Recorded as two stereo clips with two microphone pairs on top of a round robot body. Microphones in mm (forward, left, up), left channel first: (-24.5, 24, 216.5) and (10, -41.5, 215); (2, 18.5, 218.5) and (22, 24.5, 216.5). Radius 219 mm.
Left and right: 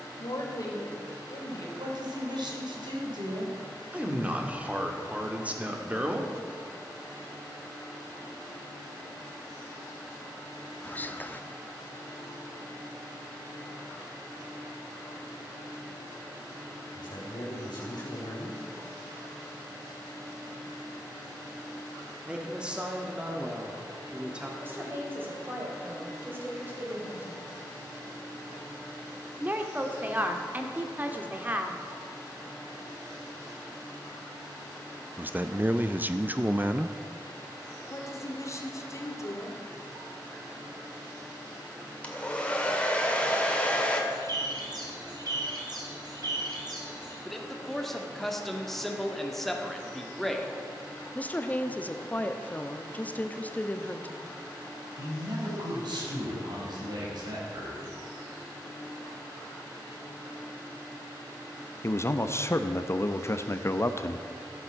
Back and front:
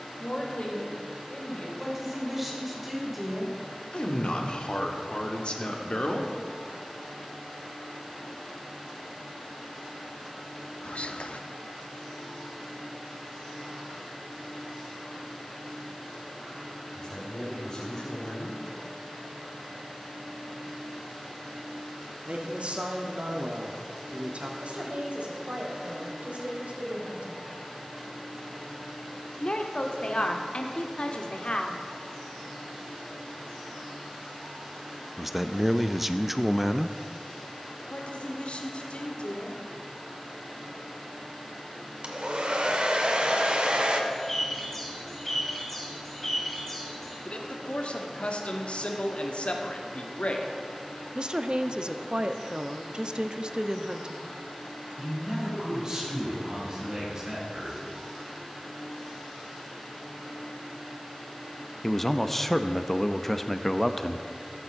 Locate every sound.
0.2 s a woman speaking: 155° left, 4 m
1.8 s a woman speaking: 65° right, 4 m
3.9 s a man speaking: 130° right, 2 m
10.8 s whispering: 175° right, 1.2 m
16.9 s a man speaking: 140° left, 3.5 m
22.3 s a man speaking: 15° left, 1.8 m
24.6 s a woman speaking: straight ahead, 3.5 m
29.4 s a woman speaking: 125° right, 1.6 m
35.2 s a man speaking: 45° right, 0.9 m
37.9 s a woman speaking: 165° left, 2.5 m
42.0 s a hair dryer: 45° left, 2 m
44.1 s a bird: 90° right, 3.5 m
47.2 s a man speaking: 155° right, 2 m
51.1 s a woman speaking: 50° left, 1.2 m
55.0 s a man speaking: 45° right, 5.5 m
61.8 s a man speaking: 115° left, 1.2 m